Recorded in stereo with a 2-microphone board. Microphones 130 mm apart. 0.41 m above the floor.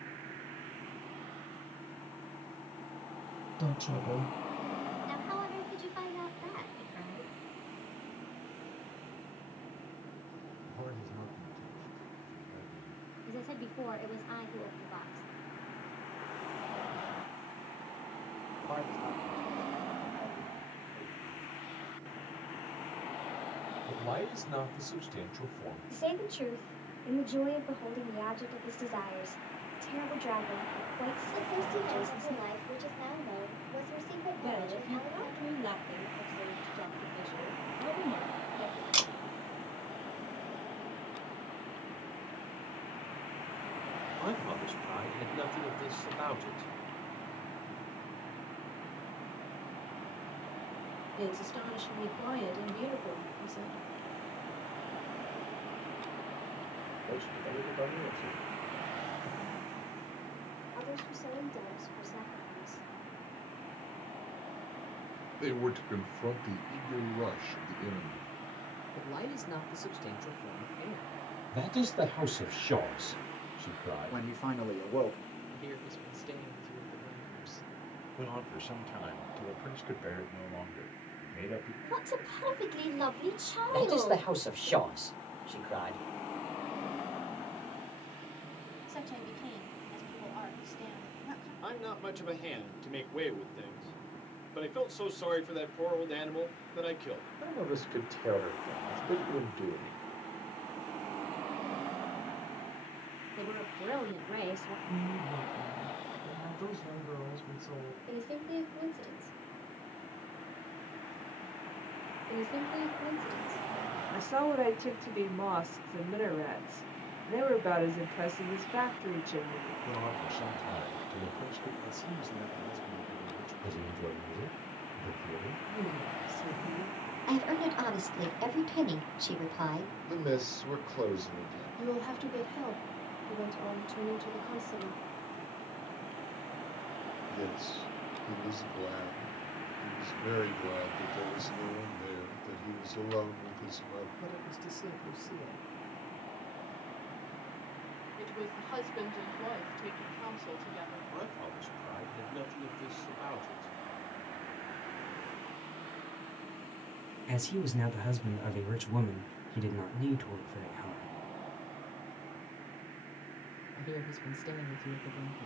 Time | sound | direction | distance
3.6 | a woman speaking | 40° left (ahead or behind) | 2 m
5.1 | a woman speaking | 10° right (ahead or behind) | 1.6 m
10.7 | a man speaking | 60° right (ahead or behind) | 1.7 m
13.3 | a woman speaking | 25° left (ahead or behind) | 0.8 m
18.6 | a man speaking | 10° right (ahead or behind) | 1.6 m
23.9 | a man speaking | centre (ahead or behind) | 2 m
25.9 | a woman speaking | 10° left (ahead or behind) | 2 m
31.4 | a woman speaking | 60° right (ahead or behind) | 1.7 m
34.4 | a woman speaking | 45° right (ahead or behind) | 1.6 m
38.9 | a camera shutter | 40° right (ahead or behind) | 1.5 m
44.2 | a man speaking | 10° right (ahead or behind) | 0.9 m
51.2 | a woman speaking | 5° right (ahead or behind) | 2 m
57.0 | a man speaking | 45° right (ahead or behind) | 1.4 m
60.8 | a woman speaking | 25° left (ahead or behind) | 1.3 m
65.4 | a man speaking | 10° right (ahead or behind) | 0.8 m
69.0 | a man speaking | 25° left (ahead or behind) | 0.9 m
71.5 | a man speaking | 45° right (ahead or behind) | 1.7 m
74.1 | a man speaking | 25° left (ahead or behind) | 1.0 m
75.5 | a woman speaking | centre (ahead or behind) | 1.0 m
78.2 | a man speaking | 10° left (ahead or behind) | 1.0 m
81.8 | a woman speaking | 40° right (ahead or behind) | 1.3 m
83.7 | a man speaking | 5° right (ahead or behind) | 1.8 m
88.9 | a woman speaking | centre (ahead or behind) | 2 m
91.6 | a man speaking | centre (ahead or behind) | 0.9 m
97.4 | a man speaking | 25° right (ahead or behind) | 0.9 m
103.4 | a woman speaking | 25° right (ahead or behind) | 0.9 m
104.9 | a woman speaking | 10° right (ahead or behind) | 1.8 m
108.0 | a woman speaking | 50° right (ahead or behind) | 1.8 m
112.3 | a woman speaking | 25° left (ahead or behind) | 1.0 m
114.1 | a woman speaking | 20° right (ahead or behind) | 0.8 m
119.8 | a man speaking | 35° left (ahead or behind) | 1.7 m
121.8 | a man speaking | 30° right (ahead or behind) | 1.3 m
123.6 | a man speaking | 40° right (ahead or behind) | 1.4 m
125.7 | a woman speaking | centre (ahead or behind) | 2 m
127.3 | a woman speaking | 35° right (ahead or behind) | 1.2 m
130.1 | a man speaking | 30° right (ahead or behind) | 1.6 m
131.8 | a woman speaking | 5° left (ahead or behind) | 1.3 m
137.3 | a man speaking | 35° left (ahead or behind) | 1.0 m
144.2 | a woman speaking | 40° left (ahead or behind) | 2 m
148.2 | a woman speaking | 5° right (ahead or behind) | 1.1 m
151.1 | a man speaking | centre (ahead or behind) | 1.9 m
157.3 | a man speaking | 5° left (ahead or behind) | 2 m
163.8 | a woman speaking | 30° left (ahead or behind) | 0.8 m